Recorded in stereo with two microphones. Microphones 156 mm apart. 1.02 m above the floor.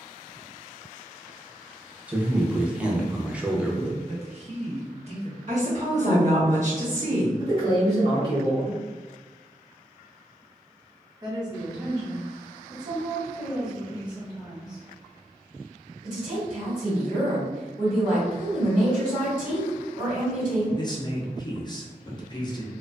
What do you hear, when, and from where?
2.1 s a man speaking: 10° right (ahead or behind), 0.5 m
4.1 s a man speaking: 45° right (ahead or behind), 0.9 m
5.5 s a woman speaking: 50° right (ahead or behind), 1.1 m
7.4 s a man speaking: 30° right (ahead or behind), 1.2 m
11.2 s a woman speaking: 25° right (ahead or behind), 1.2 m
16.0 s a woman speaking: 60° right (ahead or behind), 1.7 m
20.8 s a man speaking: 30° left (ahead or behind), 0.5 m